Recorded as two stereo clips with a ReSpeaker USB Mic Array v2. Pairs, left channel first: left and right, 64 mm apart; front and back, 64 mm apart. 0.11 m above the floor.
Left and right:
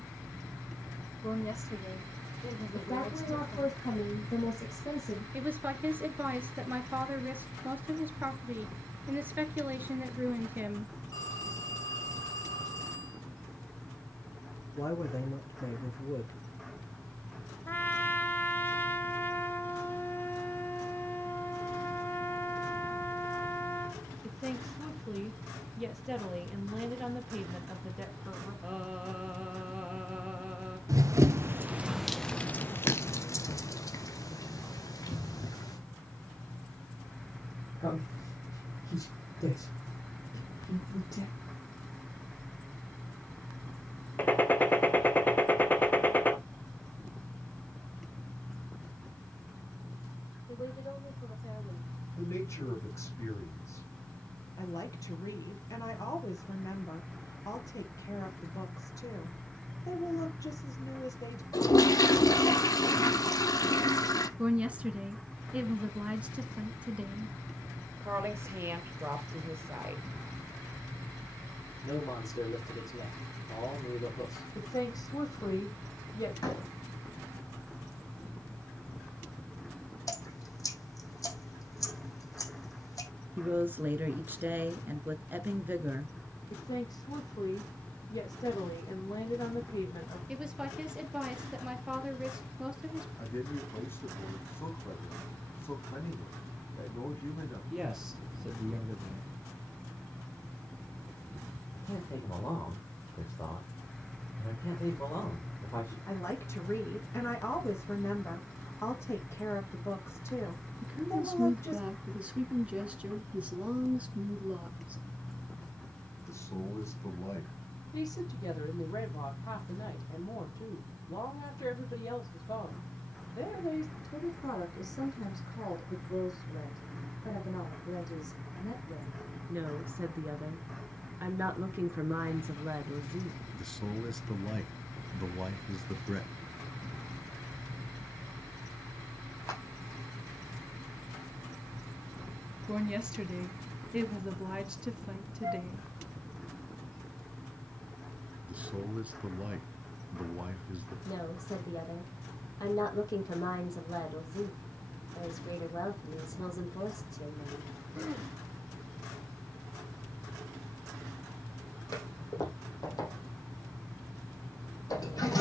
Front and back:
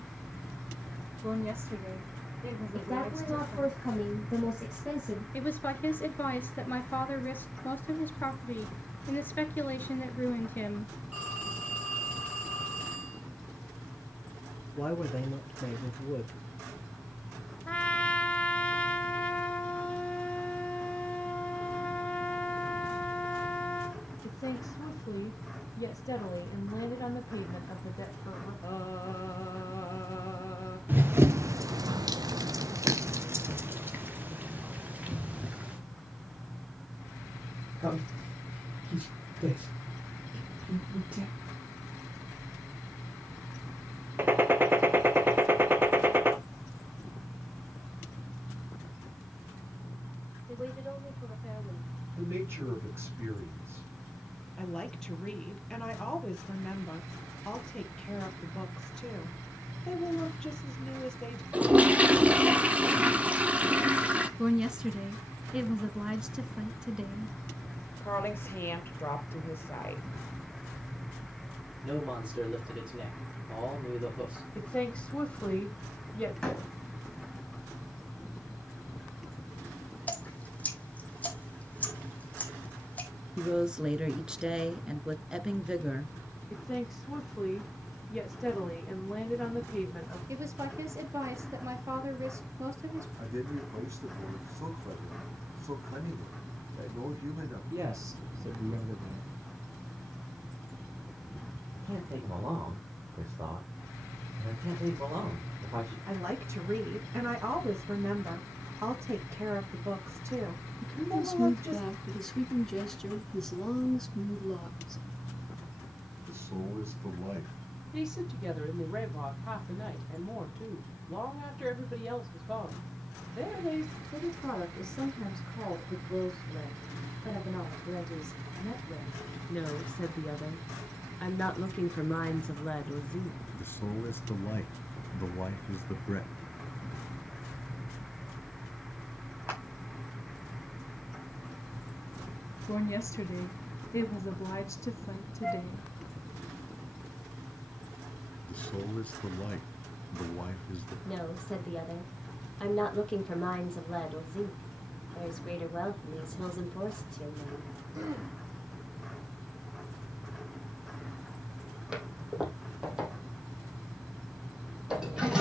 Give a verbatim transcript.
One yesterday. It was if that were not forthcoming, the most expensive. It was by his advice that my father risked most of his property in the speculation that ruined him. Why were they not made of wood? It sank swiftly, yet steadily, and landed on the pavement of the Deptford. Uh... Um, he's dead. He's dead. He waited only for the family. The nature of experience. I like to read, and I always remember. I'll take care of the books, too. They will look just as new as they did. Born yesterday, it was obliged to fight today. Carling's hand dropped to his side. No monster lifted its neck. All knew the hoof. It sank swiftly, yet... He rose later each day, and with ebbing vigor. It sank swiftly, yet steadily, and landed on the pavement of... It was by his advice that my father risked most of his... I did replace the board so cleverly, so cunningly, that no human... Yes, said the younger man. I can't take him along, Chris thought. And I can't leave him alone if I should... I like to read, and I always remember. I'll take care of the books, too. The colonel smoothed just... back with a sweeping gesture his long, smooth locks. The soul is the life. They sit together in the Red Rock half the night, and more, too, long after everybody else is gone. There they... So the product is sometimes called the growth red. But economic red is net red. No, said the other. I'm not looking for mines of lead or zinc. The soul is the life. The life is the breath. Born yesterday, it was obliged to fight today. The soul is the life. The wife is the... No, said the other. I'm not looking for mines of lead or zinc. There is greater wealth in these hills and forests, young man.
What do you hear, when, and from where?
1.2 s a woman speaking: 125° left, 7 m
2.8 s a woman speaking: 95° left, 5 m
5.3 s a woman speaking: 45° right, 1.8 m
11.1 s a phone ringing: 110° left, 9 m
14.8 s a man speaking: 75° left, 1.7 m
17.7 s a trumpet: 60° left, 0.9 m
24.2 s a woman speaking: 5° right, 2.5 m
28.6 s singing: 20° right, 1.3 m
30.9 s running footsteps: 120° right, 0.9 m; by 35.8 s 110° left, 2.5 m
37.8 s a man speaking: 110° left, 5.5 m
44.2 s a gunshot: 140° left, 1.1 m
50.5 s a woman speaking: 105° left, 8.5 m
52.1 s a man speaking: 130° left, 7 m
54.6 s a woman speaking: 80° left, 3 m
61.5 s a toilet flushing: 110° left, 0.8 m
64.4 s a woman speaking: 130° right, 1.3 m
68.0 s a woman speaking: 50° right, 2.5 m
71.8 s a man speaking: 100° left, 5 m
74.5 s a woman speaking: 75° left, 4.5 m
76.4 s a door slam: 85° left, 5.5 m
80.1 s dripping: 65° left, 1.7 m
83.4 s a woman speaking: 115° right, 1.2 m
86.5 s a woman speaking: 90° left, 4.5 m
90.3 s a woman speaking: 165° right, 1.9 m
93.2 s a man speaking: 145° left, 5 m
97.7 s a man speaking: 170° right, 1.9 m
101.7 s a man speaking: 140° left, 5 m
106.1 s a woman speaking: 135° left, 4.5 m
110.8 s a woman speaking: 75° right, 1.2 m
116.2 s a man speaking: 135° left, 4.5 m
117.9 s a woman speaking: 100° left, 4.5 m
124.0 s a woman speaking: 80° left, 5.5 m
129.5 s a woman speaking: 60° right, 1.4 m
133.5 s a man speaking: 10° left, 1.2 m
139.5 s crushing: 130° left, 8 m
142.7 s a woman speaking: 15° right, 1.7 m
145.4 s a flute: 80° right, 0.6 m
148.4 s a man speaking: 45° right, 1.2 m
151.1 s a woman speaking: 80° left, 3.5 m
157.9 s throat clearing: 155° right, 3 m
161.9 s a toilet flushing: 105° left, 4.5 m